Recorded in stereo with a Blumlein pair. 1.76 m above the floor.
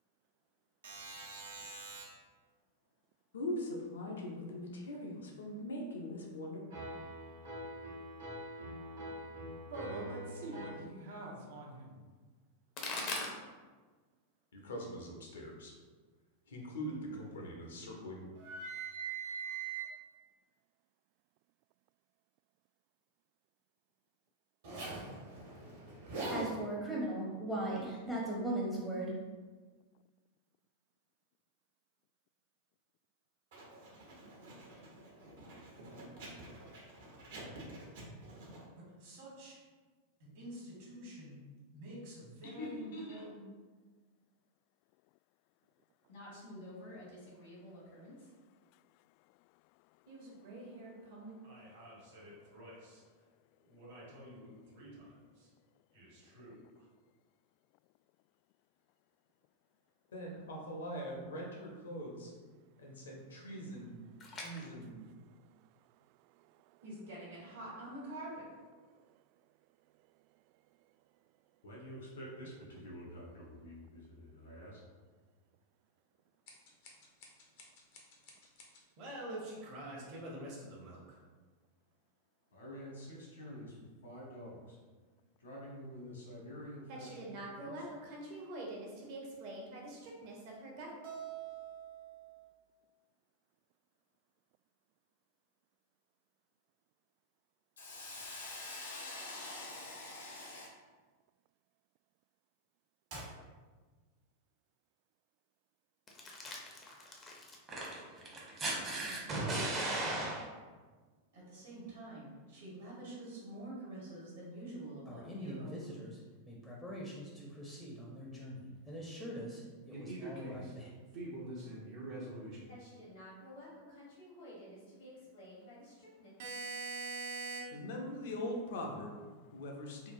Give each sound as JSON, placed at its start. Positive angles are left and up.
{"t": 0.8, "sound": "a buzzer", "azimuth_deg": -70, "distance_m": 0.6}
{"t": 3.3, "sound": "a woman speaking", "azimuth_deg": 65, "distance_m": 0.5}
{"t": 6.7, "sound": "a piano", "azimuth_deg": -65, "distance_m": 1.0}
{"t": 9.7, "sound": "a man speaking", "azimuth_deg": -60, "distance_m": 0.6}
{"t": 12.8, "sound": "a pop", "azimuth_deg": 40, "distance_m": 0.6}
{"t": 14.5, "sound": "a man speaking", "azimuth_deg": 65, "distance_m": 0.7}
{"t": 18.4, "sound": "a flute", "azimuth_deg": -60, "distance_m": 0.8}
{"t": 24.6, "sound": "a zipper", "azimuth_deg": -60, "distance_m": 1.2}
{"t": 26.3, "sound": "a woman speaking", "azimuth_deg": 0, "distance_m": 0.6}
{"t": 33.5, "sound": "writing", "azimuth_deg": -55, "distance_m": 0.8}
{"t": 38.8, "sound": "a man speaking", "azimuth_deg": -55, "distance_m": 1.3}
{"t": 42.4, "sound": "laughter", "azimuth_deg": 55, "distance_m": 0.9}
{"t": 46.1, "sound": "a woman speaking", "azimuth_deg": 60, "distance_m": 1.0}
{"t": 50.1, "sound": "a woman speaking", "azimuth_deg": -55, "distance_m": 1.0}
{"t": 51.4, "sound": "a man speaking", "azimuth_deg": -55, "distance_m": 1.3}
{"t": 60.1, "sound": "a woman speaking", "azimuth_deg": 65, "distance_m": 0.8}
{"t": 64.2, "sound": "a splash", "azimuth_deg": 25, "distance_m": 0.5}
{"t": 66.8, "sound": "a woman speaking", "azimuth_deg": -60, "distance_m": 1.2}
{"t": 71.6, "sound": "a man speaking", "azimuth_deg": 65, "distance_m": 1.1}
{"t": 76.5, "sound": "scissors", "azimuth_deg": 50, "distance_m": 0.6}
{"t": 79.0, "sound": "a man speaking", "azimuth_deg": -40, "distance_m": 0.8}
{"t": 82.5, "sound": "a man speaking", "azimuth_deg": 70, "distance_m": 1.1}
{"t": 86.9, "sound": "a woman speaking", "azimuth_deg": -45, "distance_m": 0.8}
{"t": 91.0, "sound": "a guitar", "azimuth_deg": -60, "distance_m": 0.9}
{"t": 97.8, "sound": "a hiss", "azimuth_deg": 65, "distance_m": 0.6}
{"t": 103.1, "sound": "a clap", "azimuth_deg": -50, "distance_m": 1.2}
{"t": 106.1, "sound": "crumpling", "azimuth_deg": 20, "distance_m": 0.5}
{"t": 107.7, "sound": "tearing paper", "azimuth_deg": -25, "distance_m": 0.8}
{"t": 109.3, "sound": "an explosion", "azimuth_deg": -25, "distance_m": 0.6}
{"t": 111.3, "sound": "a woman speaking", "azimuth_deg": -65, "distance_m": 1.3}
{"t": 115.0, "sound": "a man speaking", "azimuth_deg": 10, "distance_m": 0.6}
{"t": 119.9, "sound": "a man speaking", "azimuth_deg": -50, "distance_m": 0.7}
{"t": 122.7, "sound": "a woman speaking", "azimuth_deg": 65, "distance_m": 1.0}
{"t": 126.4, "sound": "a buzzer", "azimuth_deg": -55, "distance_m": 0.6}
{"t": 127.7, "sound": "a man speaking", "azimuth_deg": 55, "distance_m": 0.5}